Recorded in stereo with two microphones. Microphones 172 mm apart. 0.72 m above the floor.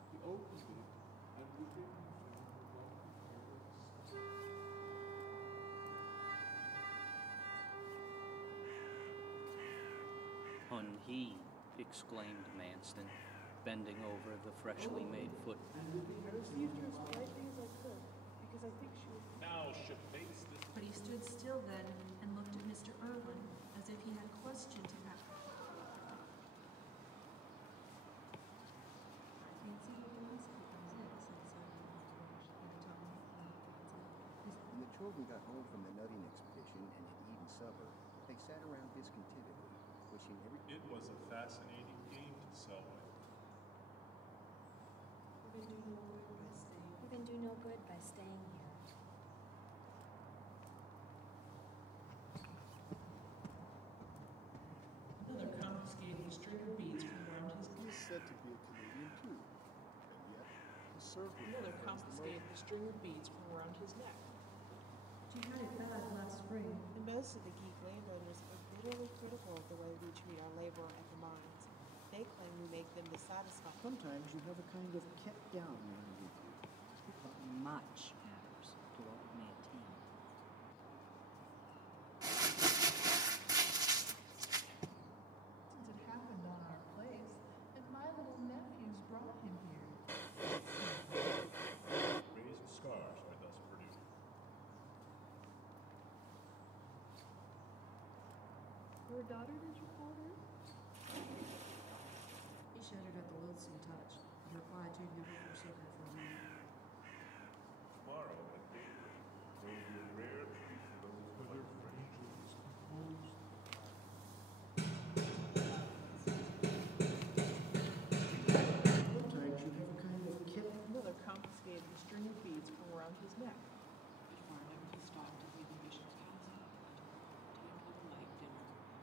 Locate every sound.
0.1 s a woman speaking: 40° right (ahead or behind), 1.5 m
4.1 s a flute: 35° right (ahead or behind), 0.6 m
10.7 s a man speaking: centre (ahead or behind), 0.8 m
14.7 s a woman speaking: 35° right (ahead or behind), 6.5 m
16.2 s a woman speaking: 10° left (ahead or behind), 2.5 m
19.3 s a man speaking: 55° left (ahead or behind), 3 m
20.7 s a woman speaking: centre (ahead or behind), 6 m
25.2 s a squeak: 20° left (ahead or behind), 8 m
29.4 s a woman speaking: 25° right (ahead or behind), 5.5 m
34.7 s a man speaking: 15° left (ahead or behind), 0.7 m
40.7 s a man speaking: centre (ahead or behind), 4 m
45.4 s a woman speaking: 35° left (ahead or behind), 10 m
47.0 s a woman speaking: 75° left (ahead or behind), 2 m
52.0 s footsteps: 15° left (ahead or behind), 4 m; by 56.2 s 50° left (ahead or behind), 6.5 m
55.2 s a woman speaking: 45° left (ahead or behind), 8.5 m
57.8 s a man speaking: 20° left (ahead or behind), 0.6 m
61.4 s a woman speaking: 30° right (ahead or behind), 1.8 m
65.3 s a woman speaking: 20° right (ahead or behind), 9.5 m
67.0 s a woman speaking: 40° right (ahead or behind), 0.8 m
73.8 s a man speaking: 20° right (ahead or behind), 0.8 m
77.2 s a man speaking: 5° right (ahead or behind), 0.5 m
82.2 s crumpling: 20° right (ahead or behind), 1.1 m
85.7 s a woman speaking: 70° left (ahead or behind), 2.5 m
90.1 s breathing: 15° left (ahead or behind), 0.6 m
92.3 s a man speaking: 65° left (ahead or behind), 2.5 m
99.1 s a woman speaking: 10° left (ahead or behind), 1.3 m
100.9 s a splash: 40° right (ahead or behind), 1.6 m
102.7 s a woman speaking: 20° left (ahead or behind), 5.5 m
107.9 s a man speaking: 15° right (ahead or behind), 4.5 m
111.4 s a man speaking: 15° left (ahead or behind), 5 m
114.8 s hammering: 75° left (ahead or behind), 2.5 m
119.1 s a man speaking: 25° left (ahead or behind), 10 m
120.8 s a woman speaking: 15° left (ahead or behind), 1.3 m
124.3 s a woman speaking: 40° left (ahead or behind), 6 m